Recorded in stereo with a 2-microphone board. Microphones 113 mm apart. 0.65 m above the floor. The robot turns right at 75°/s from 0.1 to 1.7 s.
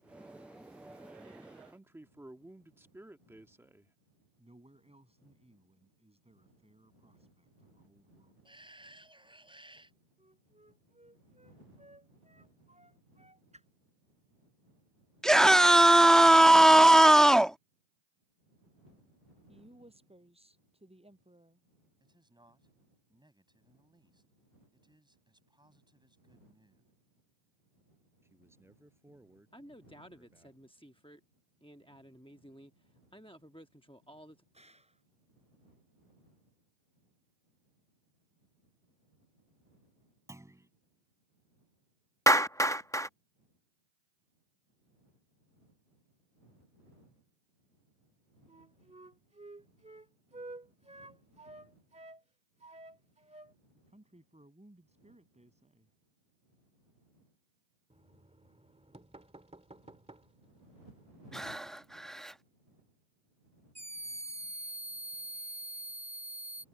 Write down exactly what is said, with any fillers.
Country for a wounded spirit, they say. Nowhere else in England is there a fairer prospect in the whole world. Go! He whispers to the Emperor. It is not negative in the least. It is as positive as good news. She was never forward. I've no doubt of it, said Miss Seifert, and added amazingly, I'm out for birth control all the time. Country for a wounded spirit, they say.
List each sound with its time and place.
1.5 s a man speaking: 30° right (ahead or behind); by 4.0 s 20° right (ahead or behind)
4.4 s a man speaking: 65° right (ahead or behind)
8.4 s a shout: 45° right (ahead or behind)
10.2 s a flute: 85° right
13.5 s a whoosh: 80° right
15.2 s a scream: 5° left (ahead or behind)
19.5 s a woman speaking: 60° right (ahead or behind)
22.0 s a man speaking: 40° right (ahead or behind)
28.2 s a man speaking: 25° right (ahead or behind)
29.5 s a man speaking: 50° left (ahead or behind)
34.5 s a gunshot: 70° right (ahead or behind)
40.3 s a clunk: 30° right (ahead or behind)
42.3 s a clap: 30° left (ahead or behind)
48.5 s a flute: 80° right
53.8 s a man speaking: 80° right
57.9 s knocking: 70° right (ahead or behind)
61.3 s breathing: 5° left (ahead or behind)
63.8 s a scream: 65° right (ahead or behind)